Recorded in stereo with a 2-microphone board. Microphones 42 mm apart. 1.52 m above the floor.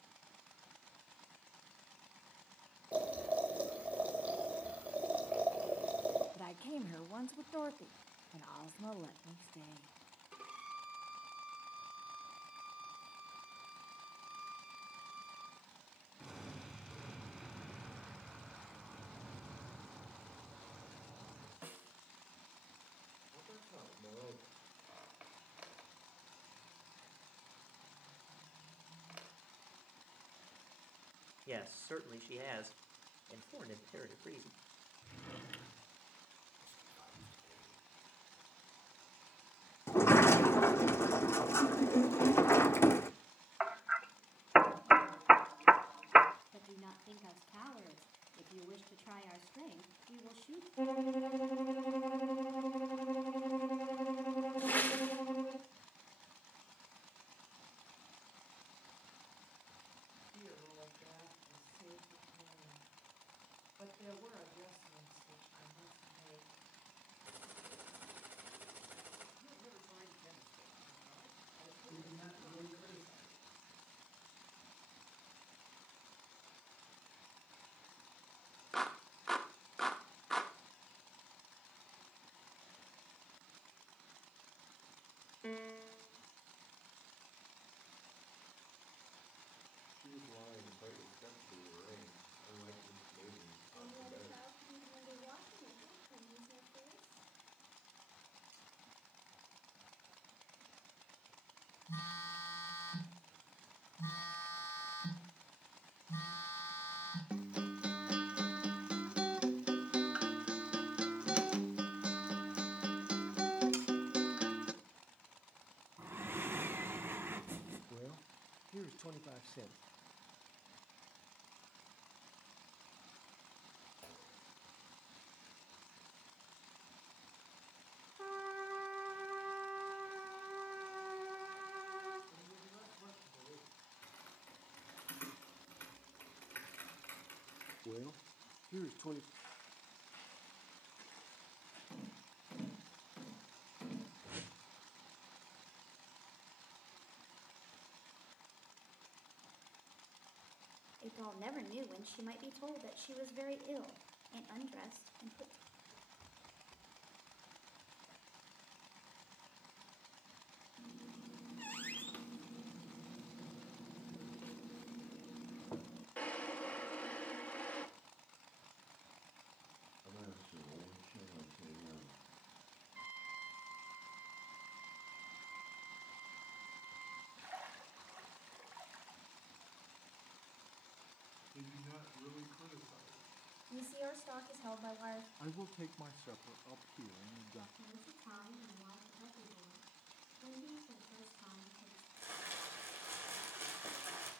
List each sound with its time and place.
2.9 s boiling: 40° right (ahead or behind), 2 m
6.3 s a woman speaking: 45° left (ahead or behind), 0.7 m
10.3 s a violin: 30° right (ahead or behind), 4.5 m
16.2 s an explosion: 10° right (ahead or behind), 3.5 m
21.6 s a snare drum: 50° right (ahead or behind), 0.7 m
23.3 s a man speaking: 45° right (ahead or behind), 6 m
24.8 s a squeak: 35° right (ahead or behind), 2.5 m
31.5 s a man speaking: 60° right (ahead or behind), 1.4 m
35.0 s a drawer: 45° left (ahead or behind), 1.6 m
36.6 s whispering: 70° right (ahead or behind), 3 m
39.9 s a sliding door: 85° left, 0.5 m
43.6 s hammering: 20° right (ahead or behind), 0.5 m
46.5 s a woman speaking: 10° left (ahead or behind), 2.5 m
50.8 s a violin: 45° left (ahead or behind), 1.2 m
54.6 s a whoosh: 50° left (ahead or behind), 1.4 m
60.3 s a woman speaking: 35° right (ahead or behind), 5.5 m
67.2 s typing on a keyboard: 50° right (ahead or behind), 3 m
69.4 s a man speaking: 80° right, 6.5 m
71.9 s a man speaking: 60° left (ahead or behind), 7 m
78.7 s a clap: 5° left (ahead or behind), 1.3 m
85.4 s a piano: 25° left (ahead or behind), 1.4 m
90.0 s a man speaking: 75° left (ahead or behind), 5.5 m
93.7 s a woman speaking: 80° right, 6.5 m
98.5 s sawing: 60° right (ahead or behind), 9.5 m
101.9 s a phone buzzing: 80° left, 6.5 m
107.3 s a guitar: 30° right (ahead or behind), 0.7 m
113.7 s sawing: 80° right, 1.6 m
116.0 s breathing: 65° right (ahead or behind), 0.9 m
117.9 s a man speaking: 25° left (ahead or behind), 0.8 m
124.0 s a clunk: 55° left (ahead or behind), 1.4 m
128.2 s a trumpet: 35° right (ahead or behind), 2.5 m
132.3 s a man speaking: 45° left (ahead or behind), 4 m
134.0 s typing on a keyboard: 65° left (ahead or behind), 3.5 m
137.8 s a man speaking: 55° left (ahead or behind), 0.7 m
139.3 s footsteps: 65° left (ahead or behind), 8.5 m; by 141.8 s 50° left (ahead or behind), 6 m
141.9 s a rattle: centre (ahead or behind), 4 m
144.2 s a whoosh: 55° right (ahead or behind), 0.9 m
151.0 s a woman speaking: 45° right (ahead or behind), 2.0 m
155.7 s running footsteps: 50° left (ahead or behind), 3.5 m; by 160.7 s 35° left (ahead or behind), 7 m
160.8 s a squeak: 45° left (ahead or behind), 0.7 m
166.2 s a drawer: 35° left (ahead or behind), 1.1 m
170.0 s a man speaking: 85° right, 2 m
172.9 s a trumpet: 55° right (ahead or behind), 4.5 m
177.4 s a splash: 65° right (ahead or behind), 1.8 m
181.5 s a man speaking: 20° right (ahead or behind), 4 m
183.7 s a woman speaking: 80° right, 1.6 m
185.4 s a man speaking: 45° left (ahead or behind), 0.6 m
187.8 s a woman speaking: 55° right (ahead or behind), 6 m
192.2 s crumpling: 75° right (ahead or behind), 4 m